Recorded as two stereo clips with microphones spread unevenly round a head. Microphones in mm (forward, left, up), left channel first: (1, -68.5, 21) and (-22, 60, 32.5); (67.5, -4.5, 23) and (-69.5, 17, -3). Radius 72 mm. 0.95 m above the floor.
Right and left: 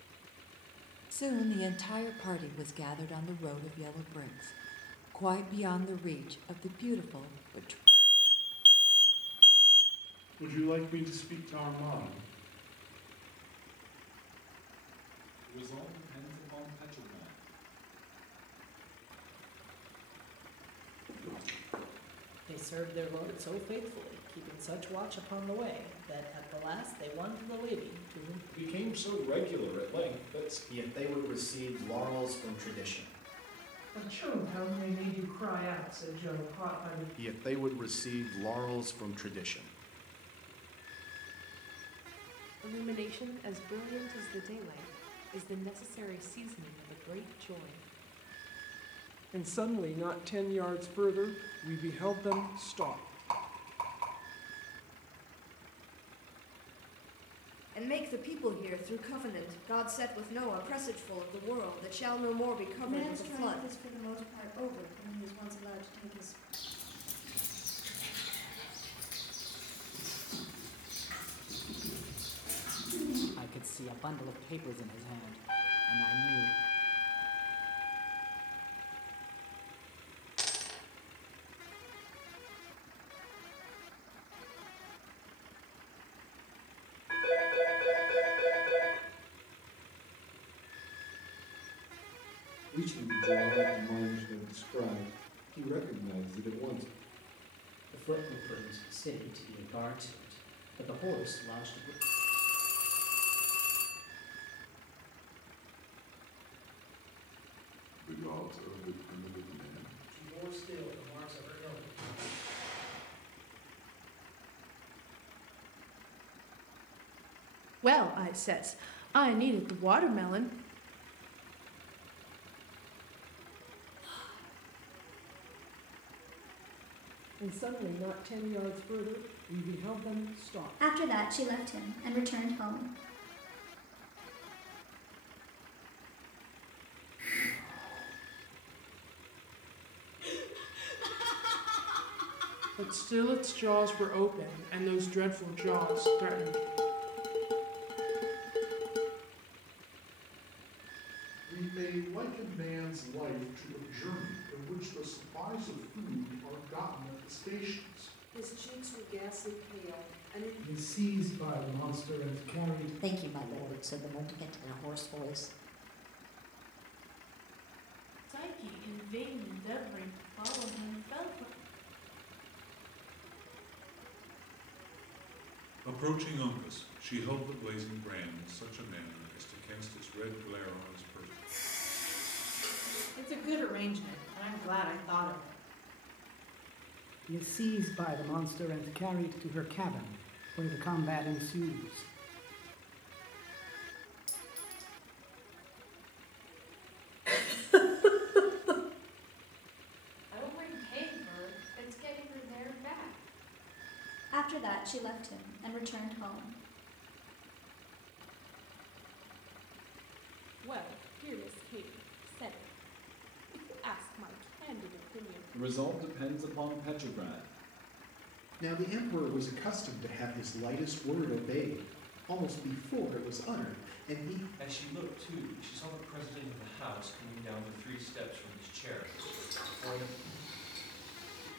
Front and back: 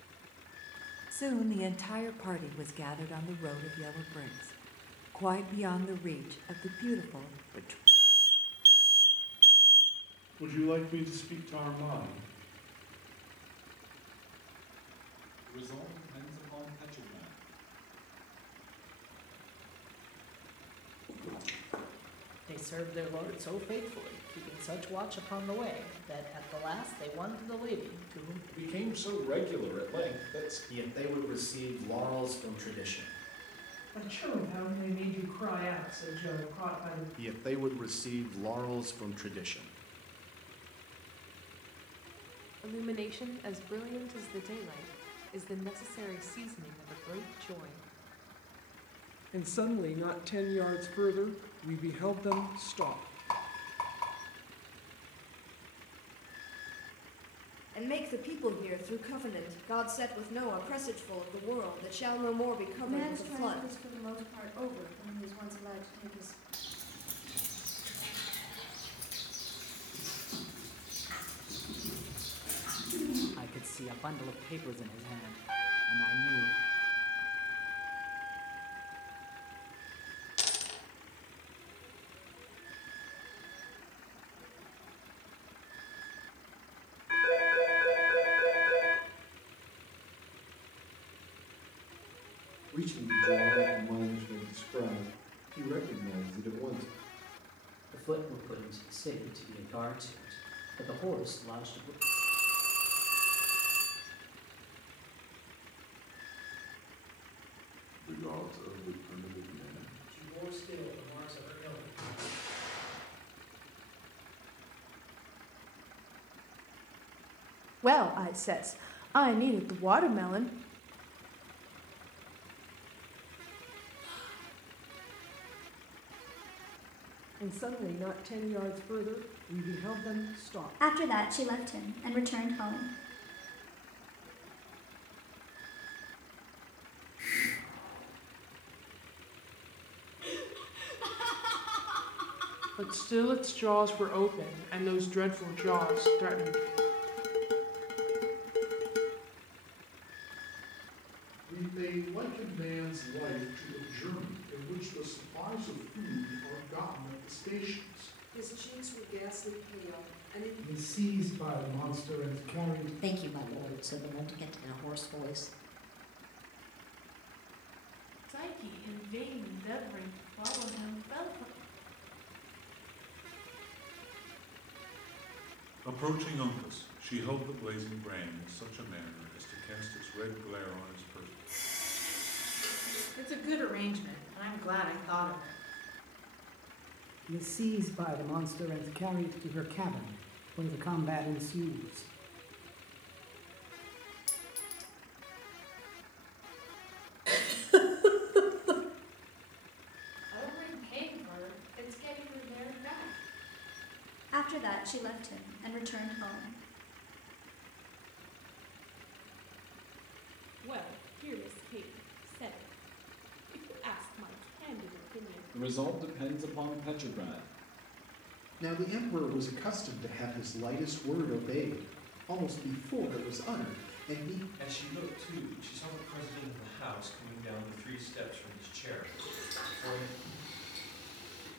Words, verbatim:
Soon the entire party was gathered on the road of yellow bricks, quite beyond the reach of the beautiful but... Would you like me to speak to Armand? The result depends upon Petroman. They served their lord so faithfully, keeping such watch upon the way, that at the last they won to the lady, to whom it became so regular at length that yet they would receive laurels from tradition. But Jove, how they made you cry out, said Joe, caught by the... Yet they would receive laurels from tradition. Illumination as brilliant as the daylight is the necessary seasoning of a great joy. And suddenly, not ten yards further, we beheld them stop. And make the people here, through covenant, God set with Noah, presageful of the world, that shall no more be covered with the flood. Man's for the most part over when he was once allowed to take his... I could see a bundle of papers in his hand, and I knew... Reaching the jar the management described, he recognized it at once. The footprint stated to be a guard to it, but the horse lodged it with... The gods of the primitive man. She bore still the marks of her illness. Well, I says, I needed the watermelon. And suddenly, not ten yards further, we beheld them stop. After that, she left him and returned home. But still its jaws were open, and those dreadful jaws threatened. We may liken man's life to a journey in which the supplies of food are gotten at the stations. His cheeks were ghastly pale, and he was seized by the monster and carried. Thank you, my lord, said the mendicant in a hoarse voice. Psyche, in vain endeavoring to follow him, fell from. Approaching Uncas, she held the blazing brand in such a manner as to cast its red glare on his person. It's a good arrangement, and I'm glad I thought of it. He is seized by the monster and carried to her cabin, where the combat ensues. I don't mind paying for it. It's getting her there and back. After that, she left him and returned home. Well, dear Miss Katie, said it. If you ask my candid opinion... The result depends upon Petrograd. Now the emperor was accustomed to have his lightest word obeyed, almost before it was uttered, and he... As she looked, too, she saw the president of the house coming down the three steps from his chair. For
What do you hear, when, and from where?
1.1 s a woman speaking: 90° right, 0.6 m
7.9 s an alarm: 165° right, 0.8 m
10.4 s a man speaking: 60° right, 1.9 m
15.5 s a man speaking: 60° right, 3.5 m
21.1 s a pop: 40° left, 1.1 m
22.5 s a man speaking: 85° left, 1.0 m
28.5 s a man speaking: 80° right, 2 m
30.7 s a man speaking: 5° left, 3 m
33.9 s a woman speaking: 35° left, 3.5 m
37.2 s a man speaking: 140° right, 0.6 m
42.6 s a woman speaking: 95° left, 0.8 m
49.3 s a woman speaking: 10° left, 0.6 m
52.3 s a rattle: 50° left, 1.8 m
57.8 s a woman speaking: 60° right, 0.8 m
62.9 s a woman speaking: 115° right, 1.6 m
66.5 s footsteps: 130° right, 1.3 m; by 73.3 s 30° right, 5.5 m
73.4 s a man speaking: 105° right, 0.6 m
75.5 s a trumpet: 100° right, 0.9 m
80.4 s a dropped coin: 10° left, 0.7 m
87.1 s a phone ringing: straight ahead, 4 m
92.7 s a man speaking: 95° right, 1.7 m
97.9 s a man speaking: 75° right, 1.5 m
102.0 s a phone ringing: 90° right, 1.7 m
108.0 s a man speaking: 65° right, 2 m
110.1 s a man speaking: 30° left, 4 m
112.0 s an explosion: 55° left, 2.5 m
117.8 s a woman speaking: 105° left, 0.6 m
124.0 s whispering: 70° right, 5 m
127.4 s a woman speaking: 95° left, 0.7 m
130.8 s a woman speaking: 70° left, 1.4 m
137.2 s a hiss: 5° right, 0.5 m
140.2 s laughter: 90° right, 1.3 m
142.8 s a woman speaking: 80° left, 0.9 m
145.6 s dishes clattering: 25° right, 0.5 m
151.4 s a man speaking: 25° left, 2.5 m
158.3 s a woman speaking: straight ahead, 2.5 m
160.6 s a man speaking: 60° right, 3.5 m
163.0 s a woman speaking: 25° right, 1.2 m
168.3 s a woman speaking: 40° right, 1.9 m
170.4 s a dropped coin: 45° right, 0.7 m
175.8 s a man speaking: 95° left, 1.4 m
181.5 s a running tap: 45° right, 3.5 m
183.2 s a woman speaking: 30° right, 1.8 m
187.3 s a man speaking: 145° right, 0.8 m
194.3 s a clink: 5° left, 1.1 m
197.3 s a giggle: 160° right, 0.7 m
200.3 s a woman speaking: 10° right, 4.5 m
204.3 s a woman speaking: 30° right, 1.6 m
210.6 s a woman speaking: 155° left, 1.1 m
215.5 s a man speaking: 85° left, 1.0 m
218.6 s a man speaking: 75° right, 1.6 m
224.6 s a man speaking: 15° left, 4 m
229.0 s boiling: 55° right, 3.5 m